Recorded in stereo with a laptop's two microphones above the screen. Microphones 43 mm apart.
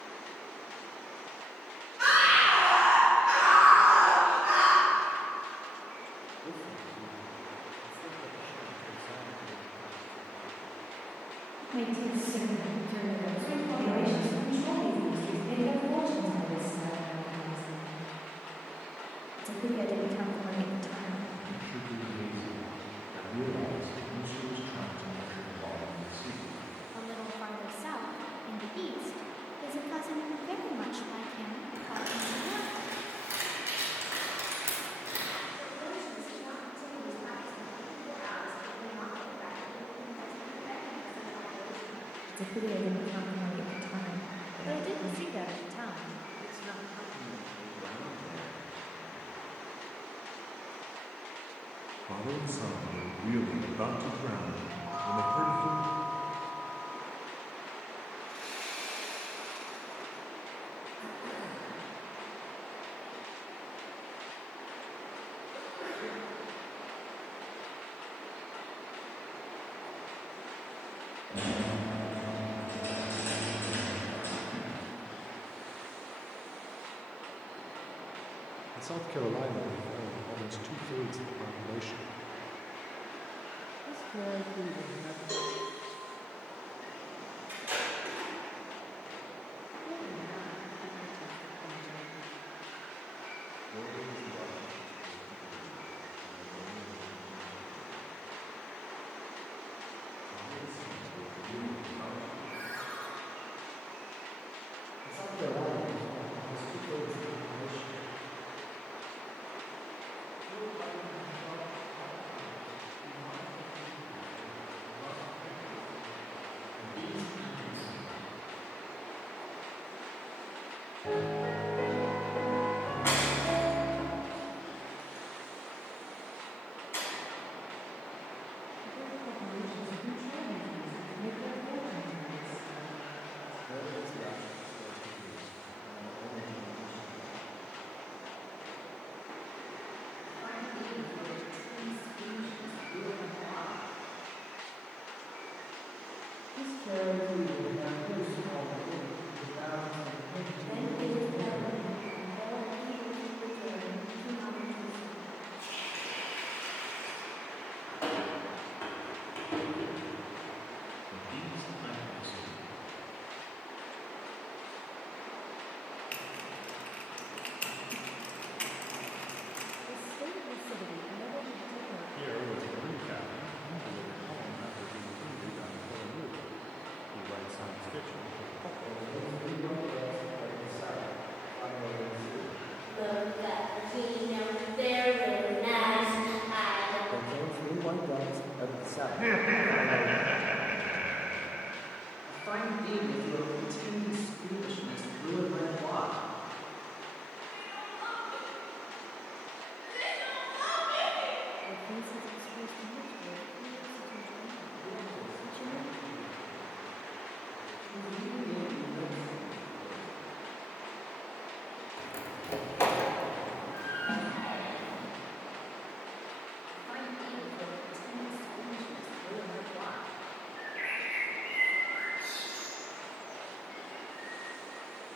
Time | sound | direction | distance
2.0 | a scream | centre (ahead or behind) | 2.5 m
6.4 | a man speaking | 35° left (ahead or behind) | 1.2 m
11.6 | a woman speaking | 55° right (ahead or behind) | 1.4 m
13.3 | a woman speaking | 25° right (ahead or behind) | 3.5 m
19.4 | a woman speaking | 10° left (ahead or behind) | 1.4 m
21.4 | a man speaking | 50° right (ahead or behind) | 1.3 m
26.9 | a woman speaking | 5° right (ahead or behind) | 0.7 m
31.8 | crumpling | 80° right | 2.5 m
35.6 | a woman speaking | 70° left (ahead or behind) | 3 m
42.3 | a woman speaking | 35° right (ahead or behind) | 0.7 m
44.7 | a woman speaking | 5° left (ahead or behind) | 0.7 m
46.4 | a man speaking | 25° right (ahead or behind) | 1.1 m
52.1 | a man speaking | 55° right (ahead or behind) | 0.9 m
54.7 | a chime | 70° right (ahead or behind) | 1.3 m
58.2 | sawing | 20° left (ahead or behind) | 2.5 m
61.0 | throat clearing | 60° left (ahead or behind) | 2.5 m
65.5 | a sneeze | 65° left (ahead or behind) | 1.1 m
71.3 | a squeak | 55° left (ahead or behind) | 1.7 m
74.5 | throat clearing | 25° right (ahead or behind) | 1.0 m
78.8 | a man speaking | 10° right (ahead or behind) | 0.8 m
83.9 | a man speaking | 5° left (ahead or behind) | 0.5 m
85.3 | a cowbell | 80° left | 3 m
87.5 | tape being pulled | 45° right (ahead or behind) | 2.0 m
89.9 | a woman speaking | 15° left (ahead or behind) | 0.7 m
93.7 | a man speaking | 55° right (ahead or behind) | 1.0 m
100.3 | a man speaking | 65° right (ahead or behind) | 2.5 m
102.5 | a ringtone | 35° left (ahead or behind) | 1.1 m
105.0 | a man speaking | 50° left (ahead or behind) | 2.5 m
110.5 | a man speaking | 65° left (ahead or behind) | 2 m
116.8 | a man speaking | 60° right (ahead or behind) | 3 m
121.0 | a piano | 35° left (ahead or behind) | 1.2 m
123.0 | breaking glass | 65° left (ahead or behind) | 2.0 m
128.8 | a woman speaking | 70° right (ahead or behind) | 1.0 m
133.7 | a man speaking | 50° left (ahead or behind) | 0.9 m
140.2 | a woman speaking | 70° left (ahead or behind) | 3 m
146.6 | a man speaking | 75° right (ahead or behind) | 1.4 m
150.6 | a woman speaking | 50° right (ahead or behind) | 2.0 m
155.6 | a running tap | 70° left (ahead or behind) | 1.4 m
161.1 | a man speaking | 35° left (ahead or behind) | 0.9 m
166.1 | typing on a keyboard | 35° left (ahead or behind) | 0.5 m
169.9 | a woman speaking | 35° right (ahead or behind) | 0.5 m
172.2 | a man speaking | 20° right (ahead or behind) | 0.6 m
178.8 | a man speaking | 50° left (ahead or behind) | 2.5 m
182.9 | singing | 35° right (ahead or behind) | 1.9 m
187.1 | a man speaking | 65° left (ahead or behind) | 0.8 m
189.1 | laughter | 35° right (ahead or behind) | 0.7 m
192.3 | a woman speaking | 30° left (ahead or behind) | 2 m
197.5 | crying | 70° left (ahead or behind) | 1.9 m
201.7 | a woman speaking | 30° left (ahead or behind) | 1.0 m
204.8 | a man speaking | 50° left (ahead or behind) | 3 m
207.8 | a man speaking | 40° left (ahead or behind) | 3 m
212.0 | a door slam | 60° left (ahead or behind) | 0.7 m
214.1 | a snare drum | 25° left (ahead or behind) | 2.5 m
216.7 | a woman speaking | 25° left (ahead or behind) | 2 m
220.6 | a bird | 40° left (ahead or behind) | 1.9 m